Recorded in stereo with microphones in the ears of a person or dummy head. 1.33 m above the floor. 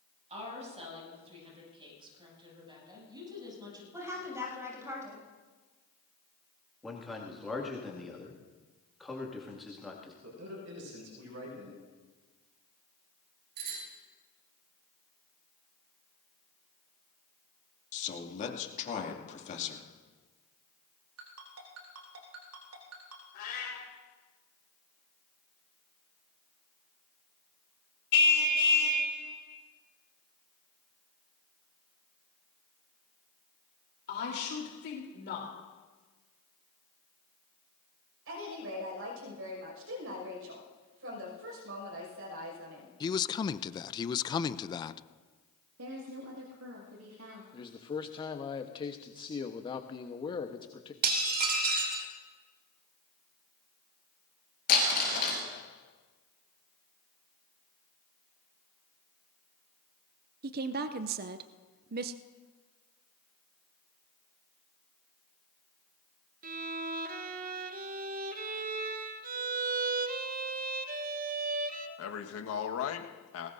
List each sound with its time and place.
0.3 s a woman speaking: 35° right (ahead or behind), 7.5 m; by 3.8 s 15° right (ahead or behind), 8 m
3.9 s a woman speaking: 15° right (ahead or behind), 7.5 m
6.8 s a man speaking: centre (ahead or behind), 2 m
10.2 s a man speaking: 85° right, 6 m
13.6 s a bicycle bell: 55° right (ahead or behind), 8.5 m
17.9 s a man speaking: 40° left (ahead or behind), 2.5 m
21.2 s a ringtone: 75° right (ahead or behind), 3 m
23.3 s a cat meowing: 50° left (ahead or behind), 8.5 m
28.1 s a car horn: 70° left (ahead or behind), 8 m
34.1 s a woman speaking: 60° left (ahead or behind), 3.5 m
38.3 s a woman speaking: 70° right (ahead or behind), 6 m
43.0 s a man speaking: 20° left (ahead or behind), 0.5 m
45.8 s a woman speaking: 85° right, 2 m
47.5 s a man speaking: 25° left (ahead or behind), 1.1 m
51.0 s dishes clattering: 50° right (ahead or behind), 1.8 m
54.7 s crumpling: 50° left (ahead or behind), 4 m
60.4 s a woman speaking: 50° right (ahead or behind), 0.5 m
66.4 s a violin: 45° right (ahead or behind), 1.0 m
72.0 s a man speaking: 85° left, 1.4 m